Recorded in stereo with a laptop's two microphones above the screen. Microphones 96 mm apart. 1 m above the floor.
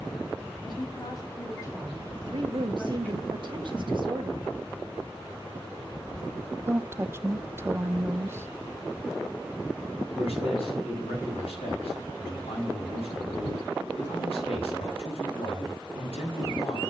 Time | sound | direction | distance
0.6 | a woman speaking | 50° left (ahead or behind) | 2.5 m
2.1 | a woman speaking | 55° right (ahead or behind) | 1.4 m
6.7 | a woman speaking | 25° right (ahead or behind) | 0.5 m
10.1 | a man speaking | 80° left | 6 m